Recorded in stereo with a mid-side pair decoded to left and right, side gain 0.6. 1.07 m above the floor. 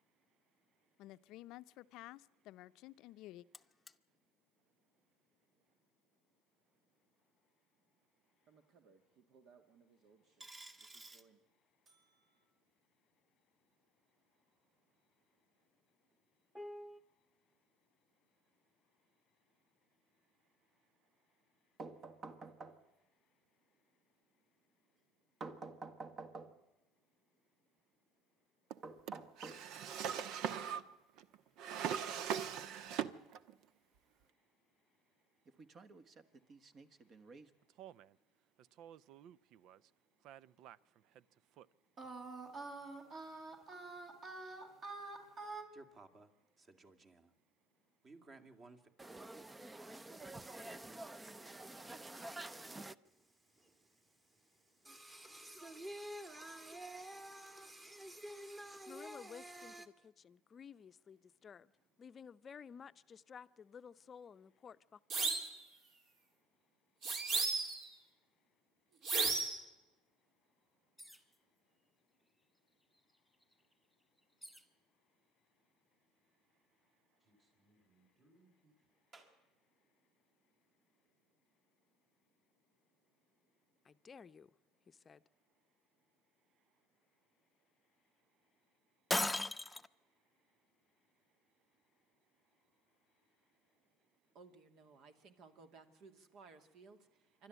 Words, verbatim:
When the three months were past, the merchant and Beauty From a cupboard, he pulled out one of his old shirts, which he tore in. If we try to accept that these snakes had been raised... A tall man, as tall as the loop he was, clad in black from head to foot. Uh, uh, uh, uh, uh, uh. Dear Papa, said Georgiana, will you grant me one fa- So here I am. Marilla whisked into the kitchen, grievously disturbed, leaving a very much distracted little soul in the porch behind. I dare you, he said. Oh dear, no, I think I'll go back through the Squire's fields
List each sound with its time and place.
1.0 s a woman speaking: 70° left, 0.6 m
3.5 s a buzzer: 20° left, 0.8 m
8.5 s a man speaking: 60° right, 1.9 m
10.4 s a dropped coin: 25° right, 1.9 m
11.8 s a buzzer: 45° right, 6 m
16.6 s a piano: 5° right, 1.2 m
21.8 s knocking: 40° right, 1.7 m
28.7 s a drawer: 65° right, 1.0 m
35.5 s a man speaking: 40° right, 1.6 m
37.6 s a man speaking: 65° right, 0.6 m
42.0 s singing: 45° right, 4 m
45.7 s a man speaking: 35° right, 2.5 m
49.0 s frying: 15° right, 0.7 m
53.0 s singing: 15° right, 1.8 m
58.9 s a woman speaking: 35° left, 0.7 m
65.1 s a siren: 55° right, 3.5 m
71.0 s a bird: 5° right, 2.5 m
77.2 s a man speaking: 40° right, 7 m
79.1 s a clap: 40° right, 4 m
83.8 s a woman speaking: 30° left, 0.7 m
89.1 s breaking glass: 5° left, 0.8 m
94.3 s a woman speaking: 60° right, 2.5 m